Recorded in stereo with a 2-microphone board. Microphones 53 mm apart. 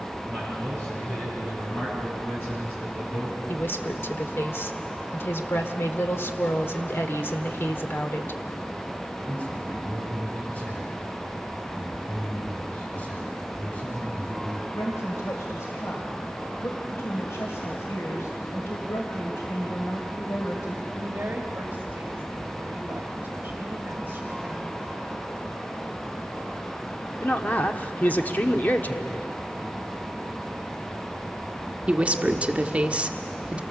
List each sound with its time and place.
0.2 s a man speaking: 30° left (ahead or behind), 8 m; by 3.4 s 50° left (ahead or behind), 6.5 m
3.5 s a woman speaking: 45° left (ahead or behind), 1.5 m
9.3 s a man speaking: 40° left (ahead or behind), 8.5 m
14.8 s a woman speaking: 60° left (ahead or behind), 2 m
20.9 s a woman speaking: 35° right (ahead or behind), 2.5 m
27.2 s a woman speaking: 35° left (ahead or behind), 1.0 m
31.9 s a woman speaking: 25° right (ahead or behind), 1.1 m